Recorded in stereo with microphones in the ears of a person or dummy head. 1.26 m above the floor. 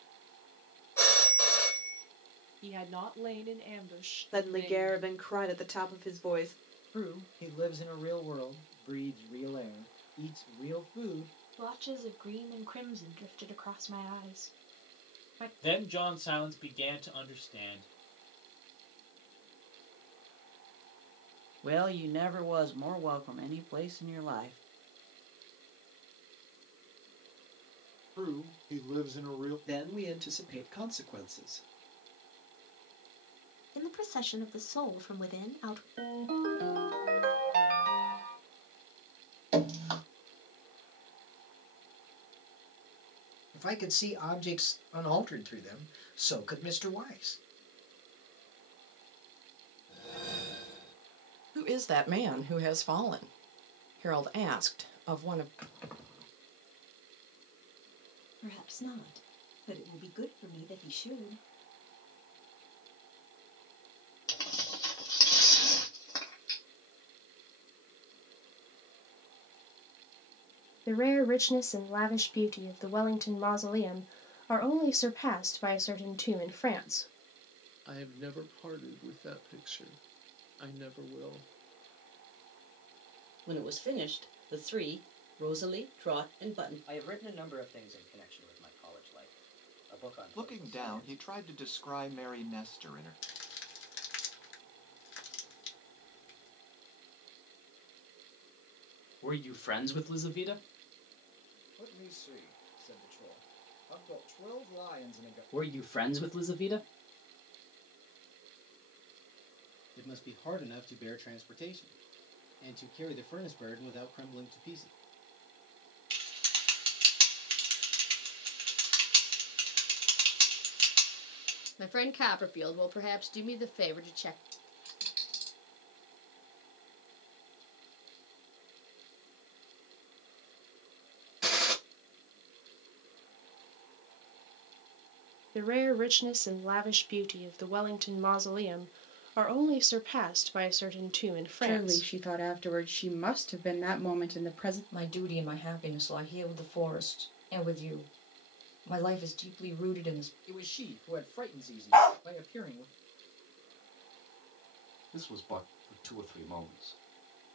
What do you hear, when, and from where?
1.0 s a phone ringing: 10° left (ahead or behind), 0.8 m
2.6 s a woman speaking: 40° right (ahead or behind), 0.6 m
4.3 s a woman speaking: centre (ahead or behind), 0.7 m
6.9 s a man speaking: 30° left (ahead or behind), 0.8 m
11.6 s a woman speaking: 30° right (ahead or behind), 0.8 m
15.6 s a man speaking: 25° left (ahead or behind), 1.4 m
21.6 s a man speaking: 55° right (ahead or behind), 0.6 m
28.2 s a man speaking: 20° right (ahead or behind), 0.7 m
29.7 s a man speaking: centre (ahead or behind), 1.3 m
33.8 s a woman speaking: 75° left (ahead or behind), 0.8 m
36.0 s a ringtone: 50° right (ahead or behind), 1.2 m
39.5 s dripping: 40° right (ahead or behind), 1.3 m
43.5 s a man speaking: 80° left, 1.2 m
49.9 s a whoosh: 15° left (ahead or behind), 1.5 m
51.5 s a woman speaking: 60° right (ahead or behind), 0.6 m
55.6 s keys jangling: 10° left (ahead or behind), 0.9 m
58.4 s a woman speaking: 45° left (ahead or behind), 0.7 m
64.3 s tearing paper: 15° left (ahead or behind), 0.8 m
70.9 s a woman speaking: 15° left (ahead or behind), 0.7 m
77.8 s a woman speaking: 5° right (ahead or behind), 0.7 m
83.5 s a woman speaking: 45° right (ahead or behind), 1.0 m
86.9 s a man speaking: 10° left (ahead or behind), 1.2 m
90.3 s a man speaking: 5° left (ahead or behind), 0.7 m
93.2 s crumpling: 60° left (ahead or behind), 1.0 m
99.2 s a man speaking: 65° left (ahead or behind), 1.0 m
101.8 s a man speaking: 40° left (ahead or behind), 1.2 m
105.5 s a man speaking: 20° left (ahead or behind), 0.7 m
110.0 s a man speaking: 25° left (ahead or behind), 1.5 m
116.1 s typing on a keyboard: 30° right (ahead or behind), 0.7 m
121.8 s a woman speaking: 60° left (ahead or behind), 0.6 m
124.5 s a dropped coin: 10° right (ahead or behind), 1.1 m
131.4 s a gunshot: centre (ahead or behind), 0.9 m
135.6 s a woman speaking: 45° right (ahead or behind), 0.6 m
141.6 s a woman speaking: 5° left (ahead or behind), 0.9 m
144.9 s a woman speaking: 30° left (ahead or behind), 1.3 m
150.5 s a man speaking: 20° left (ahead or behind), 0.7 m
151.9 s a dog barking: 15° left (ahead or behind), 1.5 m
155.1 s a man speaking: 15° left (ahead or behind), 1.3 m